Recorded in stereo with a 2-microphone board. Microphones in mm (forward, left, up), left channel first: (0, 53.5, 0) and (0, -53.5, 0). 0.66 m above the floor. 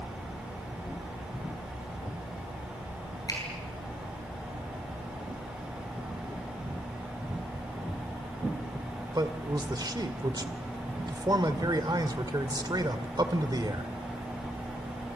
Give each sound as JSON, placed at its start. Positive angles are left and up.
{"t": 3.3, "sound": "a finger snap", "side_deg": 40, "distance_m": 9.5}
{"t": 8.7, "sound": "a man speaking", "side_deg": -40, "distance_m": 2.0}